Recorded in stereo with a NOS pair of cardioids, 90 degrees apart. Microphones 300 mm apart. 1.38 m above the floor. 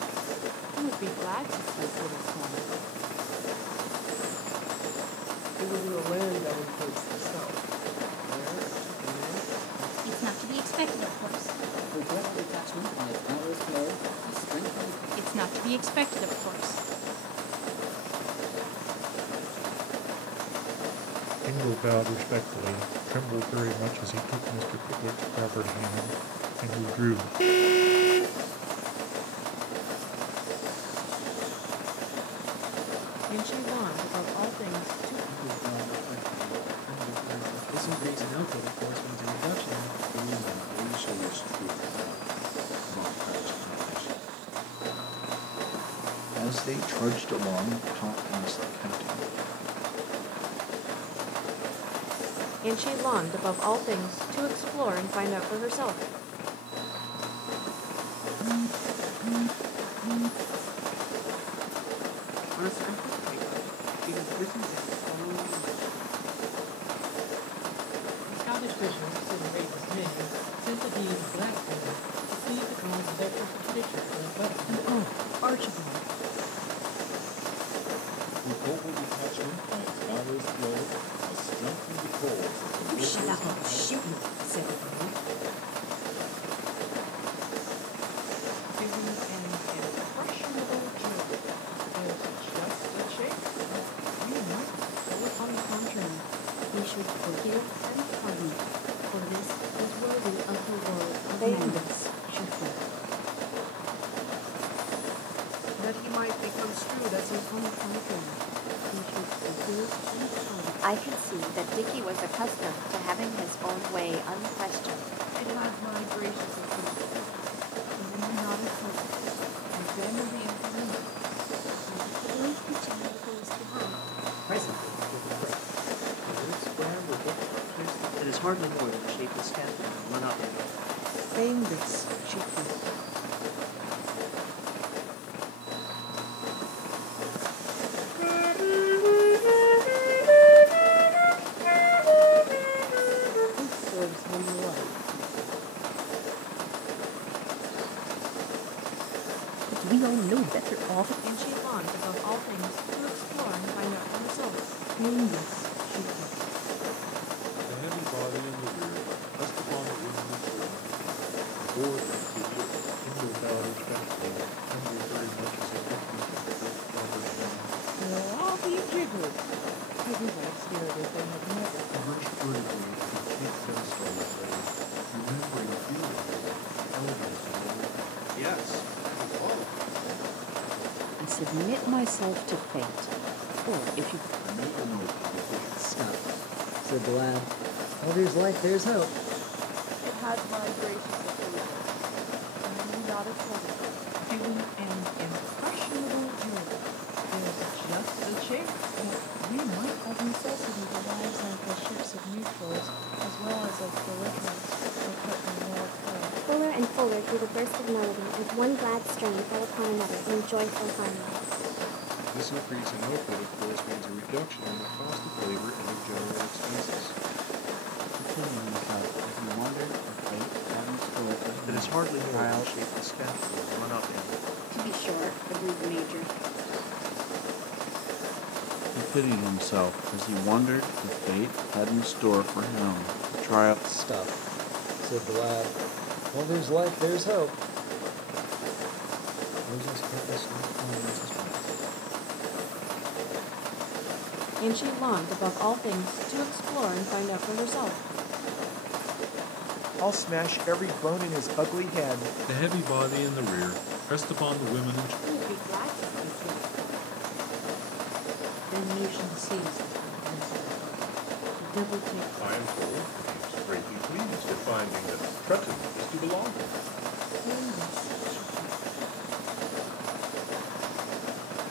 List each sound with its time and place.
0.8 s a woman speaking: straight ahead, 1.1 m
5.6 s a woman speaking: 10° left, 1.5 m
10.1 s a woman speaking: 50° right, 0.9 m
11.8 s a man speaking: 30° left, 1.5 m
15.2 s a woman speaking: 60° right, 0.6 m
21.5 s a man speaking: 40° right, 0.9 m
27.4 s an alarm: 25° left, 1.4 m
33.3 s a woman speaking: 35° left, 1.0 m
35.3 s a man speaking: 50° left, 2.0 m
37.7 s a man speaking: 45° left, 0.9 m
40.1 s a man speaking: 45° left, 2.0 m
46.4 s a man speaking: straight ahead, 1.3 m
52.6 s a woman speaking: 5° right, 1.1 m
58.4 s a phone buzzing: straight ahead, 1.5 m
62.6 s a woman speaking: 60° left, 1.4 m
68.3 s a man speaking: 40° left, 1.8 m
74.7 s a woman speaking: 55° left, 0.7 m
78.3 s a man speaking: 25° left, 1.3 m
82.8 s a woman speaking: 55° left, 2.0 m
88.7 s a woman speaking: 65° left, 2 m
95.4 s a woman speaking: 65° left, 1.1 m
101.4 s a woman speaking: 5° left, 1.2 m
105.8 s a woman speaking: 50° left, 1.0 m
107.5 s a woman speaking: 45° left, 0.6 m
110.8 s a woman speaking: 5° right, 0.8 m
115.4 s a woman speaking: 55° left, 1.5 m
122.2 s a woman speaking: 60° right, 0.7 m
124.5 s a man speaking: 60° left, 1.9 m
128.2 s a man speaking: 70° left, 1.5 m
131.4 s a woman speaking: 35° right, 0.6 m
138.2 s a flute: 25° left, 1.3 m
143.6 s a woman speaking: 10° left, 0.8 m
149.7 s a man speaking: 50° right, 0.5 m
151.2 s a woman speaking: 70° left, 1.1 m
155.0 s a woman speaking: 50° left, 1.3 m
157.7 s a man speaking: 15° left, 1.1 m
163.0 s a man speaking: 65° left, 2 m
168.0 s a woman speaking: 20° left, 0.6 m
171.9 s a man speaking: 70° left, 2.5 m
178.3 s a man speaking: 35° left, 1.6 m
181.2 s a woman speaking: 30° right, 0.6 m
184.4 s a man speaking: 70° left, 2.5 m
185.8 s a man speaking: 45° left, 0.8 m
190.0 s a woman speaking: 10° right, 0.6 m
194.2 s a woman speaking: 60° left, 2 m
200.0 s a woman speaking: straight ahead, 1.4 m
206.5 s a woman speaking: 25° right, 0.8 m
212.3 s a man speaking: 35° left, 0.8 m
218.2 s a man speaking: 45° right, 0.9 m
221.7 s a man speaking: 50° left, 1.0 m
224.7 s a woman speaking: 25° left, 1.5 m
228.9 s a man speaking: 65° left, 0.6 m
233.8 s a man speaking: 15° right, 1.0 m
239.7 s a man speaking: 35° left, 1.0 m
244.6 s a woman speaking: 15° left, 1.3 m
250.0 s a man speaking: 10° left, 0.7 m
252.5 s a man speaking: 50° left, 1.0 m
255.2 s a woman speaking: 65° left, 1.9 m
258.7 s a woman speaking: 55° left, 1.5 m
262.4 s a man speaking: 45° left, 1.8 m
267.4 s a woman speaking: 60° left, 2 m